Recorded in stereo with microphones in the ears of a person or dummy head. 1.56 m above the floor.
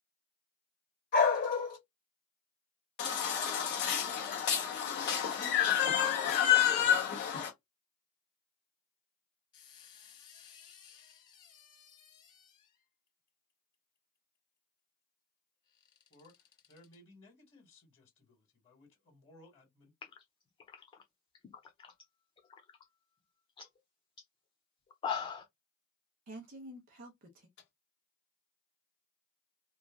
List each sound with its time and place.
1.1 s a dog barking: 50° left (ahead or behind), 1.9 m
3.0 s a baby crying: 50° left (ahead or behind), 0.8 m
9.5 s a squeak: 25° left (ahead or behind), 2 m
16.1 s a man speaking: 35° left (ahead or behind), 1.6 m
20.0 s a gasp: 30° left (ahead or behind), 0.7 m
26.3 s a woman speaking: 45° right (ahead or behind), 0.6 m
27.6 s a microwave: 70° left (ahead or behind), 1.4 m